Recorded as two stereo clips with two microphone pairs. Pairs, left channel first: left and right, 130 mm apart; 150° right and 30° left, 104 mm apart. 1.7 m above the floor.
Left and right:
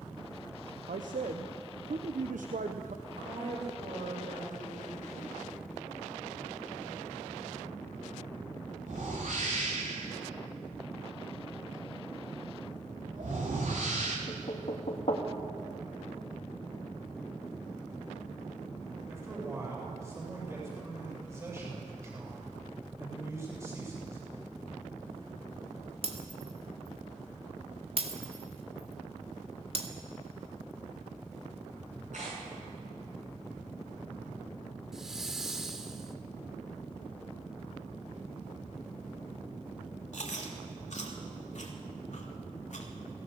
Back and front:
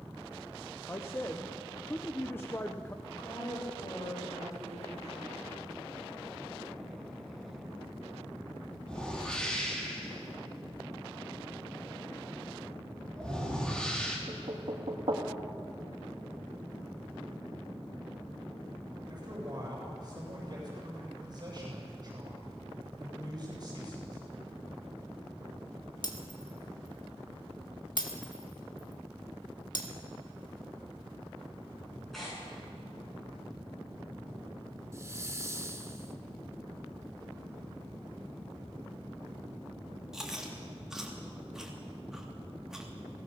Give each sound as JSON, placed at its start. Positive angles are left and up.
{"t": 0.9, "sound": "a man speaking", "azimuth_deg": -85, "distance_m": 1.0}
{"t": 3.0, "sound": "a woman speaking", "azimuth_deg": -95, "distance_m": 7.5}
{"t": 8.9, "sound": "a whoosh", "azimuth_deg": -70, "distance_m": 3.5}
{"t": 14.3, "sound": "knocking", "azimuth_deg": 60, "distance_m": 2.0}
{"t": 19.1, "sound": "a man speaking", "azimuth_deg": -20, "distance_m": 7.5}
{"t": 26.0, "sound": "breaking glass", "azimuth_deg": -120, "distance_m": 1.8}
{"t": 32.1, "sound": "tearing paper", "azimuth_deg": -65, "distance_m": 10.0}
{"t": 34.9, "sound": "a hiss", "azimuth_deg": -5, "distance_m": 1.5}
{"t": 40.1, "sound": "chewing", "azimuth_deg": 115, "distance_m": 3.0}